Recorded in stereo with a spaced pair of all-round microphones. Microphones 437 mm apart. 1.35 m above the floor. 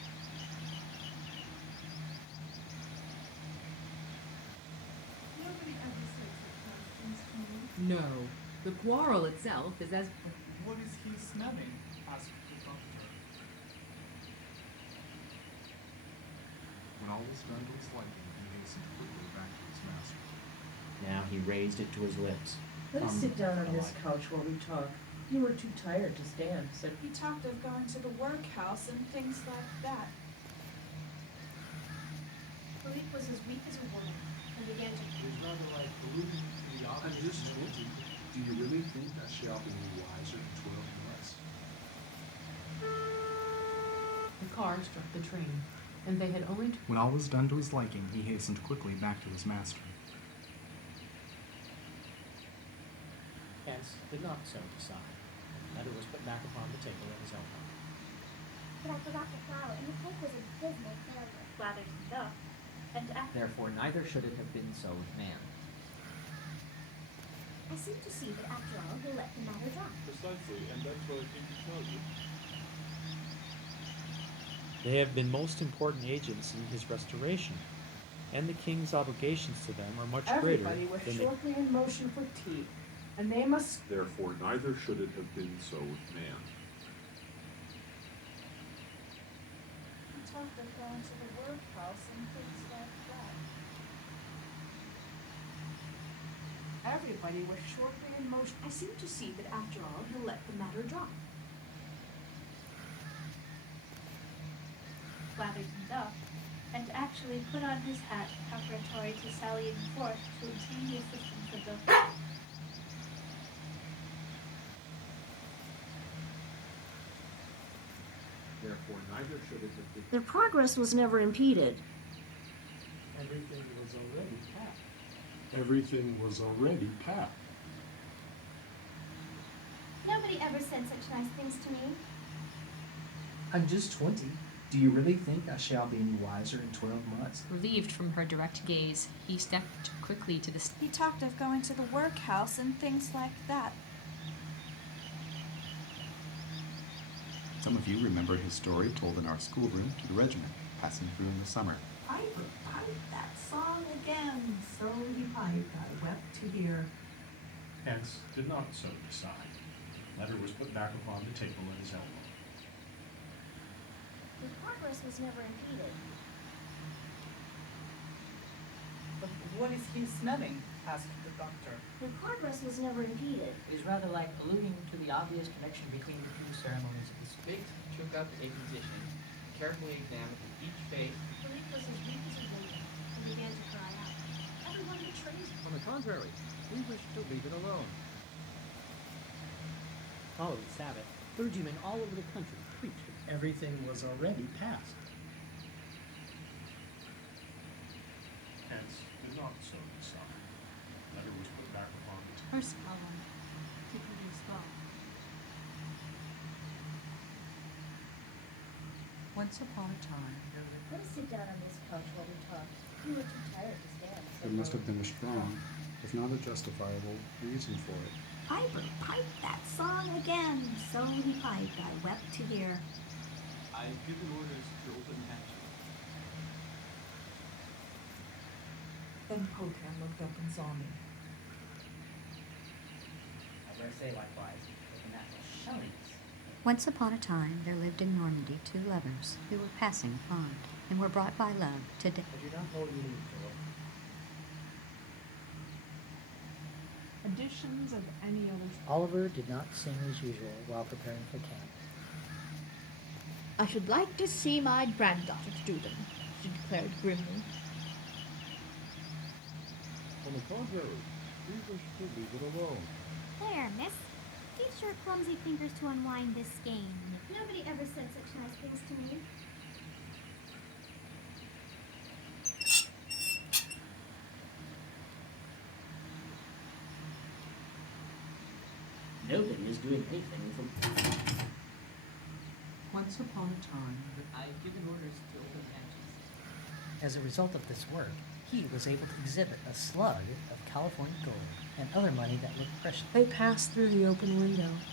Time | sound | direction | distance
5.3 | a woman speaking | 55° left (ahead or behind) | 3.5 m
7.8 | a woman speaking | 30° right (ahead or behind) | 0.8 m
10.2 | a man speaking | 55° left (ahead or behind) | 2 m
17.0 | a man speaking | 45° left (ahead or behind) | 1.3 m
21.0 | a man speaking | 15° right (ahead or behind) | 1.6 m
22.9 | a woman speaking | 5° left (ahead or behind) | 3 m
27.0 | a woman speaking | 25° right (ahead or behind) | 4 m
32.8 | a woman speaking | 75° right (ahead or behind) | 2 m
35.2 | a man speaking | 55° right (ahead or behind) | 3 m
37.0 | a man speaking | 40° right (ahead or behind) | 3.5 m
42.8 | a flute | 35° left (ahead or behind) | 0.6 m
44.4 | a woman speaking | 10° left (ahead or behind) | 1.5 m
46.9 | a man speaking | 45° left (ahead or behind) | 0.7 m
53.6 | a man speaking | 10° right (ahead or behind) | 1.6 m
58.8 | a woman speaking | 10° right (ahead or behind) | 2.5 m
61.6 | a woman speaking | 5° left (ahead or behind) | 5 m
63.3 | a man speaking | 60° left (ahead or behind) | 0.9 m
67.7 | a woman speaking | 5° right (ahead or behind) | 3 m
70.0 | a man speaking | 15° right (ahead or behind) | 4 m
74.8 | a man speaking | 15° right (ahead or behind) | 0.7 m
80.3 | a woman speaking | 10° left (ahead or behind) | 4.5 m
83.9 | a man speaking | 10° right (ahead or behind) | 1.3 m
90.1 | a woman speaking | 5° left (ahead or behind) | 4.5 m
96.8 | a woman speaking | 50° right (ahead or behind) | 1.3 m
98.6 | a woman speaking | centre (ahead or behind) | 4.5 m
105.4 | a woman speaking | centre (ahead or behind) | 4 m
111.9 | a dog barking | 20° right (ahead or behind) | 2.0 m
118.6 | a man speaking | 5° right (ahead or behind) | 3.5 m
120.1 | a woman speaking | 35° right (ahead or behind) | 0.6 m
123.1 | a man speaking | 50° right (ahead or behind) | 1.2 m
125.5 | a man speaking | 50° left (ahead or behind) | 1.1 m
130.0 | a woman speaking | 70° right (ahead or behind) | 2 m
133.5 | a man speaking | 85° right | 1.0 m
137.5 | a woman speaking | 50° left (ahead or behind) | 0.8 m
140.8 | a woman speaking | 60° left (ahead or behind) | 0.7 m
147.6 | a man speaking | 50° left (ahead or behind) | 0.9 m
152.1 | a woman speaking | 60° right (ahead or behind) | 4 m
157.8 | a man speaking | 70° left (ahead or behind) | 1.5 m
164.4 | a woman speaking | 85° left | 1.2 m
169.2 | a man speaking | 5° right (ahead or behind) | 5 m
172.0 | a woman speaking | 30° left (ahead or behind) | 3.5 m
173.7 | a man speaking | 75° right (ahead or behind) | 1.7 m
177.5 | a man speaking | 40° right (ahead or behind) | 3.5 m
181.4 | a woman speaking | 75° left (ahead or behind) | 2 m
185.7 | a man speaking | 30° left (ahead or behind) | 0.6 m
190.4 | a man speaking | centre (ahead or behind) | 0.6 m
193.3 | a man speaking | 25° right (ahead or behind) | 1.3 m
198.7 | a man speaking | 65° left (ahead or behind) | 2.0 m
202.5 | a woman speaking | 50° right (ahead or behind) | 0.9 m
209.3 | a woman speaking | 70° left (ahead or behind) | 0.8 m
210.9 | a woman speaking | 10° right (ahead or behind) | 4 m
214.4 | a man speaking | 20° left (ahead or behind) | 1.0 m
218.5 | a woman speaking | 45° left (ahead or behind) | 1.0 m
223.7 | a man speaking | 60° right (ahead or behind) | 3.5 m
229.3 | a woman speaking | 5° right (ahead or behind) | 1.5 m
233.7 | a man speaking | 65° right (ahead or behind) | 1.9 m
236.7 | a woman speaking | 55° right (ahead or behind) | 0.5 m
242.3 | a man speaking | centre (ahead or behind) | 4.5 m
247.2 | a woman speaking | 55° right (ahead or behind) | 0.6 m
248.9 | a man speaking | 5° right (ahead or behind) | 0.8 m
253.6 | a woman speaking | 20° left (ahead or behind) | 0.6 m
260.2 | a man speaking | 20° right (ahead or behind) | 0.5 m
263.4 | a woman speaking | 45° left (ahead or behind) | 0.6 m
267.3 | a woman speaking | 30° left (ahead or behind) | 2.5 m
272.4 | dishes clattering | 60° left (ahead or behind) | 0.9 m
279.2 | a man speaking | 25° right (ahead or behind) | 1.9 m
280.8 | a rattle | 75° left (ahead or behind) | 1.5 m
282.9 | a woman speaking | 40° right (ahead or behind) | 2.5 m
284.3 | a man speaking | 55° right (ahead or behind) | 2.5 m
287.0 | a man speaking | 65° left (ahead or behind) | 0.8 m
293.1 | a woman speaking | 60° right (ahead or behind) | 0.7 m